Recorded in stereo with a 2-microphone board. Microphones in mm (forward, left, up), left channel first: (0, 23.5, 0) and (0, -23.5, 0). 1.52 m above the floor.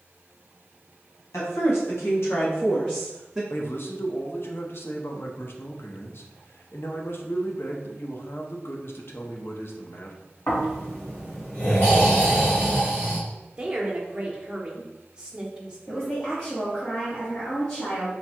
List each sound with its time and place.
1.3 s a woman speaking: 85° left, 1.5 m; by 3.4 s 5° right (ahead or behind), 0.9 m
3.5 s a man speaking: 60° left (ahead or behind), 0.6 m
10.5 s snoring: 50° left (ahead or behind), 1.8 m
13.6 s a woman speaking: 25° right (ahead or behind), 0.9 m
15.9 s a woman speaking: 40° left (ahead or behind), 1.3 m